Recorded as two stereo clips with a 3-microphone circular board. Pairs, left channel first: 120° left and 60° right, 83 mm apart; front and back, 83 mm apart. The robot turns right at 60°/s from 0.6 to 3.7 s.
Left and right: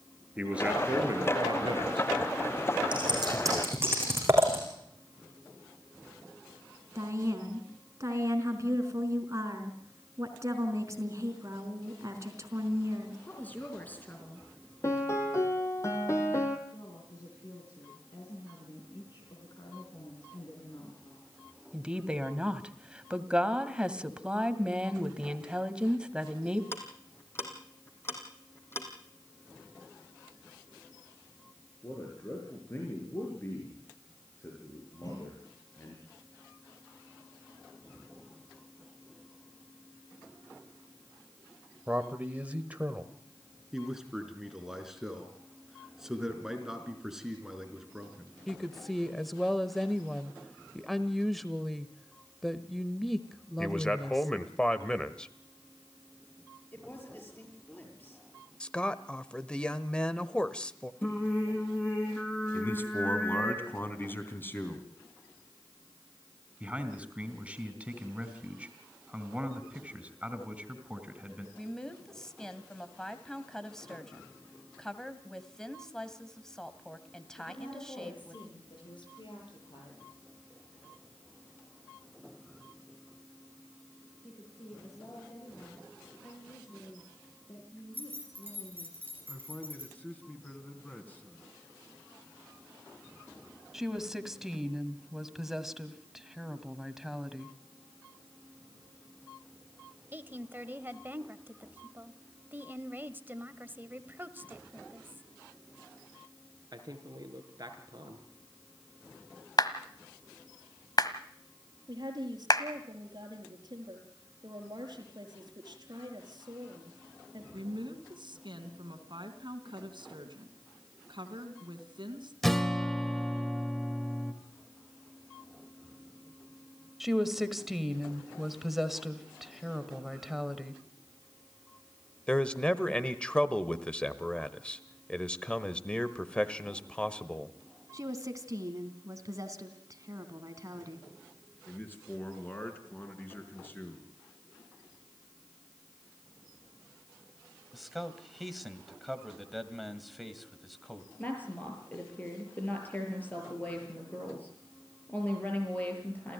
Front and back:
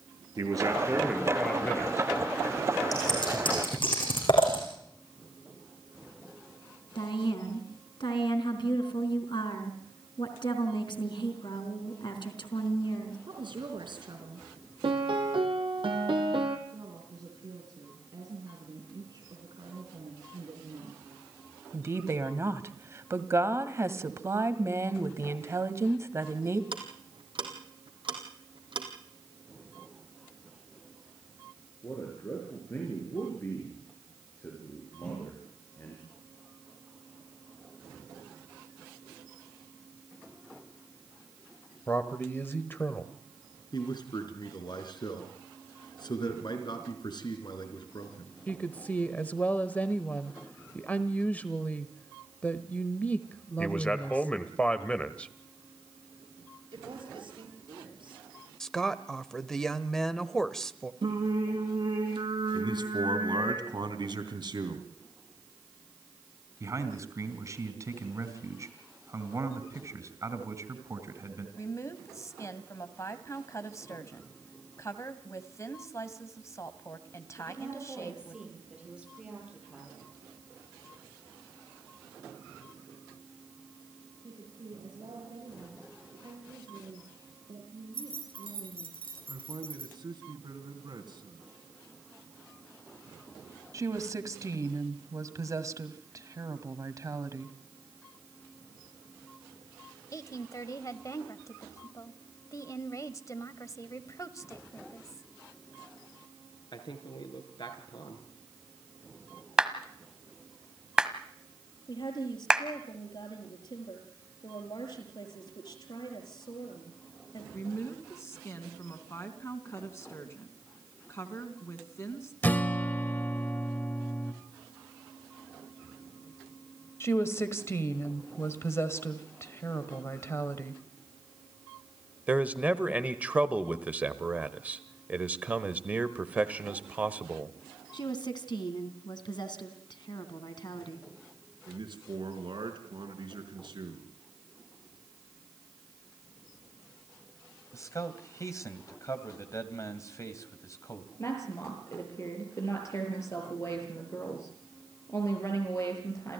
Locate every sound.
0.4 s a man speaking: 135° right, 5.5 m; by 2.1 s 45° right, 5.5 m
2.9 s scissors: 45° right, 7.5 m; by 4.6 s 5° left, 7.5 m
7.0 s a woman speaking: 10° right, 4 m
13.3 s a woman speaking: 170° right, 4 m
14.8 s a piano: 175° left, 2.5 m
16.7 s a woman speaking: 150° left, 4.5 m
21.7 s a woman speaking: 135° right, 1.6 m
26.7 s ticking: straight behind, 3.5 m
31.8 s a man speaking: 60° left, 5.5 m
35.0 s a whoosh: 75° left, 7.5 m
41.9 s a man speaking: 10° right, 1.4 m
43.7 s a man speaking: 25° left, 3.5 m
48.5 s a woman speaking: 35° left, 1.0 m
53.6 s a man speaking: 55° left, 1.2 m
56.7 s a man speaking: 175° right, 6.5 m
58.6 s a woman speaking: 70° left, 0.9 m
61.0 s singing: 170° right, 4.5 m
62.5 s a man speaking: straight behind, 3.5 m
66.6 s a man speaking: 135° right, 3.5 m
71.6 s a woman speaking: 40° left, 1.9 m
77.3 s a woman speaking: 100° left, 10 m
84.2 s a woman speaking: 175° left, 6 m
87.9 s keys jangling: 5° left, 4 m
89.3 s a man speaking: 170° right, 3.5 m
93.7 s a woman speaking: 145° right, 2.0 m
100.1 s a woman speaking: 5° right, 1.2 m
106.7 s a man speaking: 20° right, 4 m
109.6 s a clap: 100° left, 1.4 m
111.9 s a woman speaking: 25° right, 5.5 m
117.5 s a woman speaking: 50° right, 2.5 m
122.4 s a guitar: 40° left, 1.2 m
127.0 s a woman speaking: 25° left, 1.7 m
132.3 s a man speaking: 165° left, 1.1 m
137.9 s a woman speaking: 15° right, 3 m
141.7 s a man speaking: 175° right, 4.5 m
147.7 s a man speaking: 30° left, 2 m
151.2 s a woman speaking: 50° left, 7 m